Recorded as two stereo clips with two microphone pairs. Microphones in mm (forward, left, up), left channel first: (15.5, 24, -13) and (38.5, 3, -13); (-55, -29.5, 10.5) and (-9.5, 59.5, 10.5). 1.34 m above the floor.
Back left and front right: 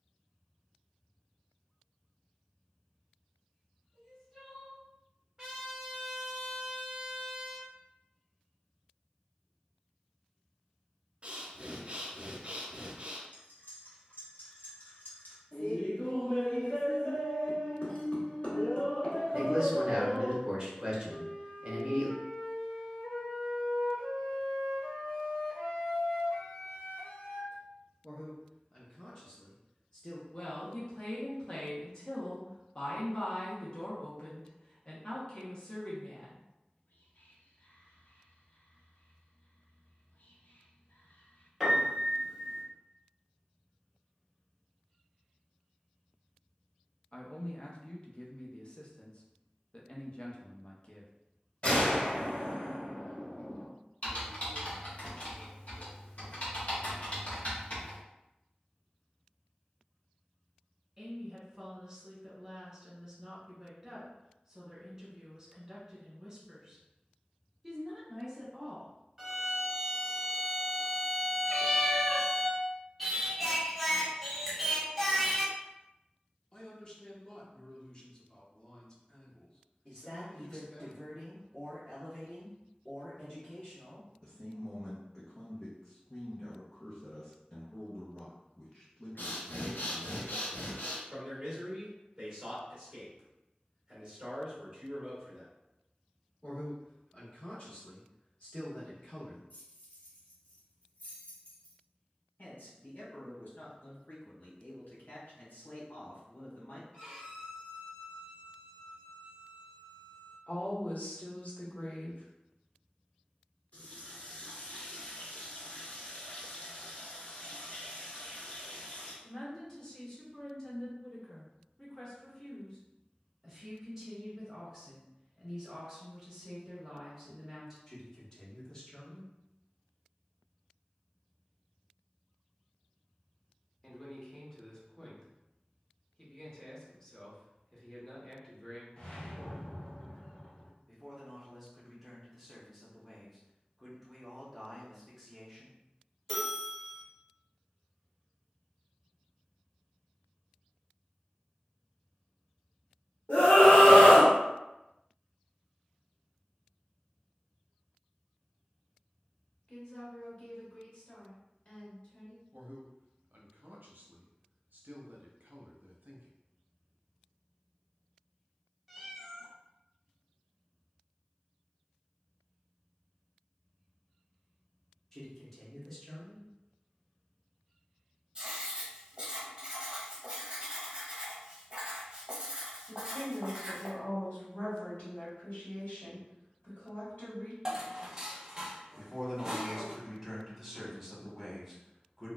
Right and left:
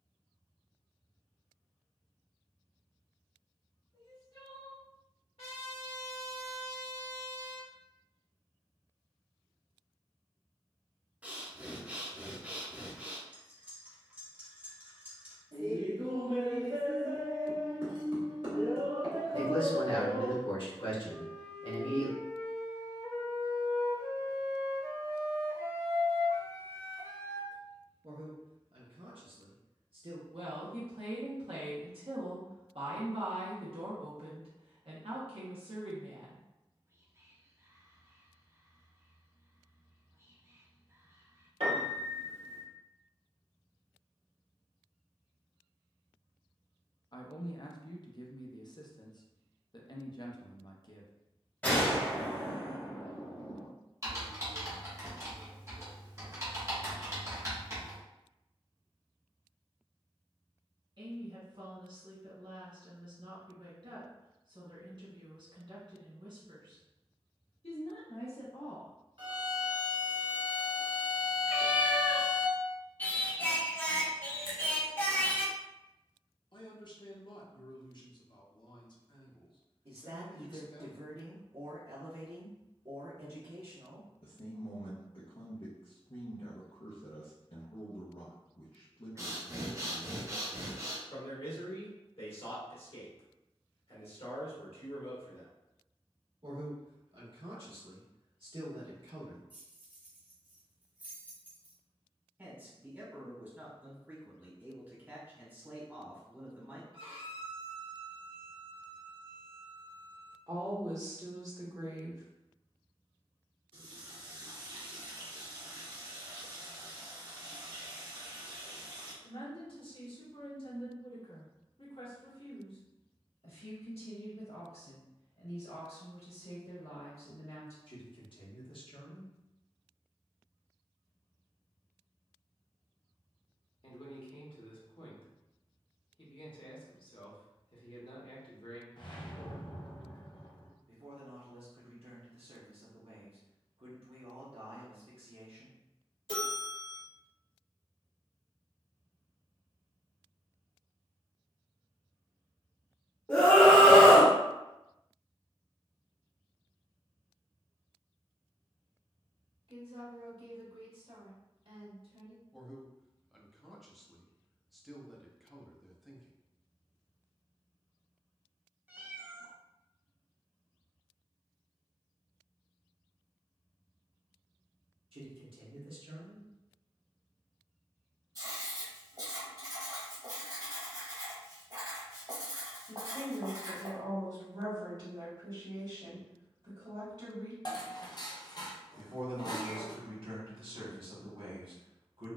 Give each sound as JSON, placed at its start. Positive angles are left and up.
{"t": 3.9, "sound": "crying", "azimuth_deg": -140, "distance_m": 1.6}
{"t": 5.4, "sound": "a trumpet", "azimuth_deg": -110, "distance_m": 1.6}
{"t": 11.2, "sound": "breathing", "azimuth_deg": -5, "distance_m": 0.5}
{"t": 13.3, "sound": "cutlery clinking", "azimuth_deg": 135, "distance_m": 0.9}
{"t": 15.5, "sound": "laughter", "azimuth_deg": 90, "distance_m": 1.5}
{"t": 19.3, "sound": "a man speaking", "azimuth_deg": -95, "distance_m": 1.0}
{"t": 21.1, "sound": "a flute", "azimuth_deg": -175, "distance_m": 1.2}
{"t": 28.0, "sound": "a man speaking", "azimuth_deg": 75, "distance_m": 0.6}
{"t": 30.3, "sound": "a woman speaking", "azimuth_deg": 80, "distance_m": 0.9}
{"t": 36.5, "sound": "whispering", "azimuth_deg": 125, "distance_m": 0.7}
{"t": 41.6, "sound": "a piano", "azimuth_deg": 55, "distance_m": 1.3}
{"t": 47.1, "sound": "a man speaking", "azimuth_deg": -165, "distance_m": 0.6}
{"t": 51.6, "sound": "a gunshot", "azimuth_deg": 175, "distance_m": 1.4}
{"t": 54.0, "sound": "typing on a keyboard", "azimuth_deg": 115, "distance_m": 1.1}
{"t": 61.0, "sound": "a woman speaking", "azimuth_deg": 40, "distance_m": 1.3}
{"t": 67.6, "sound": "a woman speaking", "azimuth_deg": -120, "distance_m": 1.3}
{"t": 69.2, "sound": "a violin", "azimuth_deg": 35, "distance_m": 0.9}
{"t": 71.5, "sound": "a cat meowing", "azimuth_deg": 90, "distance_m": 0.6}
{"t": 73.0, "sound": "singing", "azimuth_deg": -125, "distance_m": 0.7}
{"t": 74.5, "sound": "a finger snap", "azimuth_deg": 30, "distance_m": 0.7}
{"t": 76.5, "sound": "a man speaking", "azimuth_deg": -155, "distance_m": 0.8}
{"t": 79.8, "sound": "a woman speaking", "azimuth_deg": 75, "distance_m": 1.0}
{"t": 84.2, "sound": "a man speaking", "azimuth_deg": -145, "distance_m": 0.7}
{"t": 89.2, "sound": "breathing", "azimuth_deg": 125, "distance_m": 0.7}
{"t": 91.1, "sound": "a man speaking", "azimuth_deg": -100, "distance_m": 1.5}
{"t": 96.4, "sound": "a man speaking", "azimuth_deg": 90, "distance_m": 1.6}
{"t": 99.5, "sound": "keys jangling", "azimuth_deg": 130, "distance_m": 0.8}
{"t": 102.4, "sound": "a man speaking", "azimuth_deg": 135, "distance_m": 1.3}
{"t": 106.9, "sound": "a violin", "azimuth_deg": 90, "distance_m": 1.3}
{"t": 110.5, "sound": "a woman speaking", "azimuth_deg": 115, "distance_m": 1.1}
{"t": 113.7, "sound": "a running tap", "azimuth_deg": 95, "distance_m": 1.5}
{"t": 119.2, "sound": "a woman speaking", "azimuth_deg": -150, "distance_m": 1.2}
{"t": 123.4, "sound": "a woman speaking", "azimuth_deg": -120, "distance_m": 1.7}
{"t": 127.9, "sound": "a man speaking", "azimuth_deg": -150, "distance_m": 1.1}
{"t": 133.8, "sound": "a man speaking", "azimuth_deg": -145, "distance_m": 1.0}
{"t": 139.0, "sound": "a whoosh", "azimuth_deg": -160, "distance_m": 0.6}
{"t": 140.9, "sound": "a man speaking", "azimuth_deg": 50, "distance_m": 0.8}
{"t": 146.3, "sound": "a bell", "azimuth_deg": -120, "distance_m": 1.5}
{"t": 153.3, "sound": "a scream", "azimuth_deg": 170, "distance_m": 0.8}
{"t": 159.7, "sound": "a woman speaking", "azimuth_deg": 85, "distance_m": 1.4}
{"t": 162.5, "sound": "a man speaking", "azimuth_deg": -25, "distance_m": 0.7}
{"t": 168.9, "sound": "a cat meowing", "azimuth_deg": 55, "distance_m": 0.6}
{"t": 175.1, "sound": "a man speaking", "azimuth_deg": 65, "distance_m": 0.8}
{"t": 178.3, "sound": "writing", "azimuth_deg": 20, "distance_m": 0.9}
{"t": 182.9, "sound": "a woman speaking", "azimuth_deg": 110, "distance_m": 1.7}
{"t": 187.7, "sound": "dishes clattering", "azimuth_deg": -100, "distance_m": 0.5}
{"t": 189.0, "sound": "a man speaking", "azimuth_deg": 45, "distance_m": 1.4}